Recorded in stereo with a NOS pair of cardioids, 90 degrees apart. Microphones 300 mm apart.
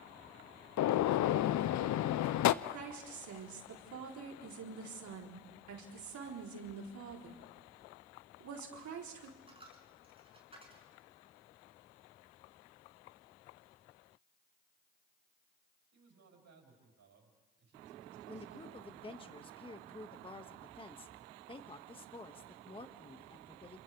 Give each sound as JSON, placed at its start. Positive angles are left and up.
{"t": 0.8, "sound": "a gunshot", "azimuth_deg": 65, "distance_m": 0.7}
{"t": 2.6, "sound": "a woman speaking", "azimuth_deg": -65, "distance_m": 4.0}
{"t": 9.5, "sound": "a dropped coin", "azimuth_deg": -20, "distance_m": 5.5}
{"t": 15.9, "sound": "a man speaking", "azimuth_deg": -65, "distance_m": 7.5}
{"t": 18.3, "sound": "a woman speaking", "azimuth_deg": 15, "distance_m": 2.0}